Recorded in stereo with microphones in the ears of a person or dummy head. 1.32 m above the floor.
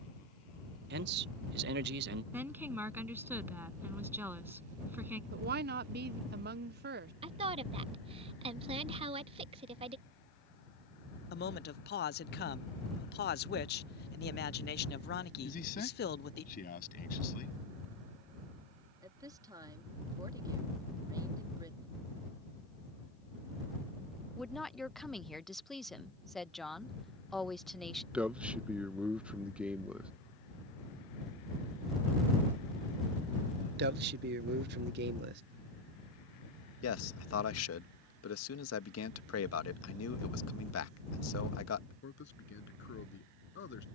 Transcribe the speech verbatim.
Hence, his energies and... Then King Mark understood that and was jealous, for King... But why not be among the first? I thought of that, and planned how I'd fix it if I did... A moment of pause had come, a pause which, in the imagination of Ronicky, was filled with the... She asked anxiously. At this time, Vortigern reigned in Britain. Would not your coming here displease him, said John, always tenacious. Doves should be removed from the game list. Doves should be removed from the game list. Yes, I thought I should, but as soon as I began to pray about it, I knew it was coming back, and so I got... Porthos began to curl the others.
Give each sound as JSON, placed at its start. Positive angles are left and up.
{"t": 0.9, "sound": "a man speaking", "side_deg": -60}
{"t": 2.3, "sound": "a woman speaking", "side_deg": -10}
{"t": 5.3, "sound": "a woman speaking", "side_deg": -50}
{"t": 7.2, "sound": "a woman speaking", "side_deg": -30}
{"t": 11.3, "sound": "a man speaking", "side_deg": 45}
{"t": 15.4, "sound": "a man speaking", "side_deg": 50}
{"t": 19.0, "sound": "a woman speaking", "side_deg": -20}
{"t": 24.4, "sound": "a woman speaking", "side_deg": 0}
{"t": 28.1, "sound": "a man speaking", "side_deg": -5}
{"t": 33.8, "sound": "a man speaking", "side_deg": -55}
{"t": 36.8, "sound": "a man speaking", "side_deg": 85}
{"t": 42.0, "sound": "a man speaking", "side_deg": 60}